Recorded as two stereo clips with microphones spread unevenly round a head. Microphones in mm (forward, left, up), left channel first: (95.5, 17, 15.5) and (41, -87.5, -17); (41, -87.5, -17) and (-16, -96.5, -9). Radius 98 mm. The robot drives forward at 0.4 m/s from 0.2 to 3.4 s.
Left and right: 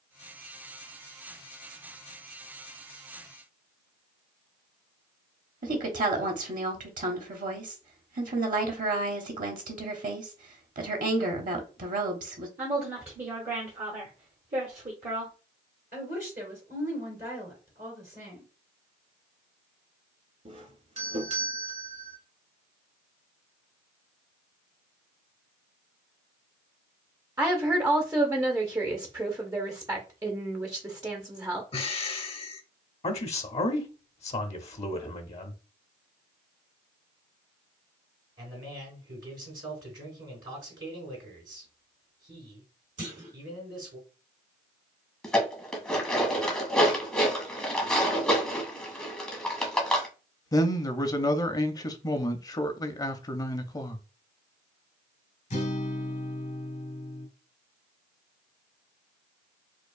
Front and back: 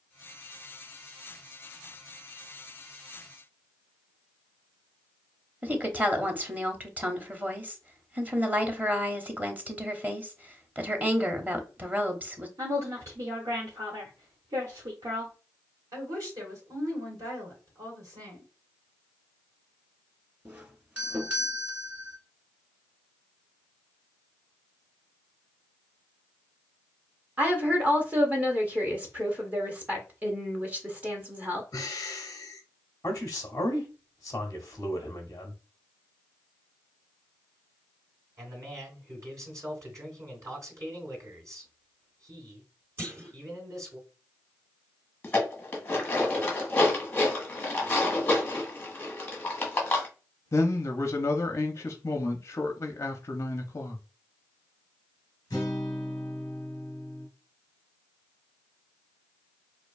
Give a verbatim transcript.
But he could tell at once from the altered tone of her voice, and from the light of her eye as he glanced into her face, that her anger about the robes was "I'm old enough to be your grandfather. You're a sweet girl." "I wish there was only one dialect, all the same." I have heard also of another curious proof of the respect in which this dance was held. "Aren't you sorry?" Sonia flew at him again. "And the man who gives himself to drinking intoxicating liquors, he, even in this world..." Then there was another anxious moment shortly after nine o'clock.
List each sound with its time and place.
5.6 s a woman speaking: 120° right, 1.0 m
12.6 s a woman speaking: 165° right, 0.9 m
15.9 s a woman speaking: 170° right, 1.9 m
20.4 s a doorbell: 110° right, 1.6 m
27.4 s a woman speaking: 165° left, 0.8 m
31.7 s breathing: 50° left, 0.5 m
33.0 s a man speaking: 75° left, 0.7 m
38.4 s a man speaking: 150° right, 2.5 m
43.0 s a clunk: 155° right, 2 m
45.2 s dishes clattering: 50° left, 1.0 m
50.5 s a man speaking: 45° left, 0.5 m
55.5 s a guitar: 65° left, 1.8 m